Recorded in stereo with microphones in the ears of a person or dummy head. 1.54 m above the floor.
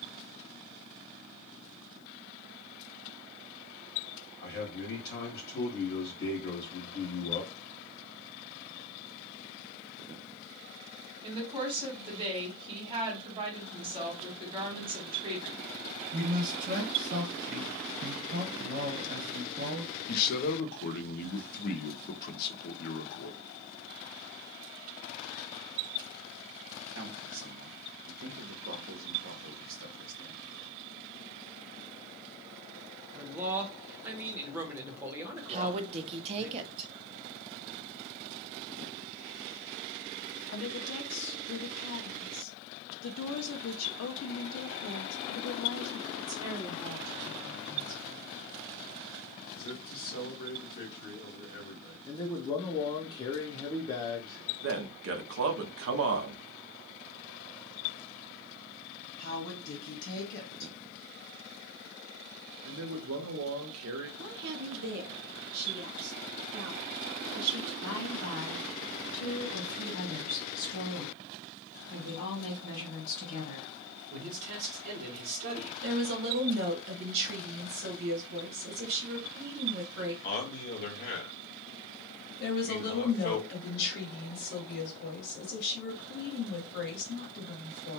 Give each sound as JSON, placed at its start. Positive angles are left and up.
{"t": 4.4, "sound": "a man speaking", "side_deg": 55, "distance_m": 1.4}
{"t": 11.2, "sound": "a woman speaking", "side_deg": -20, "distance_m": 1.1}
{"t": 16.1, "sound": "a man speaking", "side_deg": -65, "distance_m": 1.3}
{"t": 20.1, "sound": "a man speaking", "side_deg": 50, "distance_m": 0.6}
{"t": 26.9, "sound": "a man speaking", "side_deg": -70, "distance_m": 0.8}
{"t": 33.1, "sound": "a man speaking", "side_deg": -10, "distance_m": 0.8}
{"t": 35.5, "sound": "a woman speaking", "side_deg": -35, "distance_m": 0.5}
{"t": 40.5, "sound": "a woman speaking", "side_deg": 80, "distance_m": 0.5}
{"t": 46.2, "sound": "a woman speaking", "side_deg": -20, "distance_m": 1.0}
{"t": 49.5, "sound": "a man speaking", "side_deg": 50, "distance_m": 1.5}
{"t": 52.1, "sound": "a man speaking", "side_deg": 25, "distance_m": 0.5}
{"t": 54.6, "sound": "a man speaking", "side_deg": -70, "distance_m": 0.7}
{"t": 59.2, "sound": "a woman speaking", "side_deg": 65, "distance_m": 1.1}
{"t": 62.6, "sound": "a man speaking", "side_deg": -80, "distance_m": 0.9}
{"t": 64.2, "sound": "a woman speaking", "side_deg": -60, "distance_m": 0.7}
{"t": 67.8, "sound": "a woman speaking", "side_deg": 70, "distance_m": 1.2}
{"t": 74.1, "sound": "a man speaking", "side_deg": -60, "distance_m": 1.0}
{"t": 75.8, "sound": "a woman speaking", "side_deg": -70, "distance_m": 1.2}
{"t": 80.2, "sound": "a man speaking", "side_deg": 50, "distance_m": 1.3}
{"t": 82.4, "sound": "a woman speaking", "side_deg": 55, "distance_m": 1.4}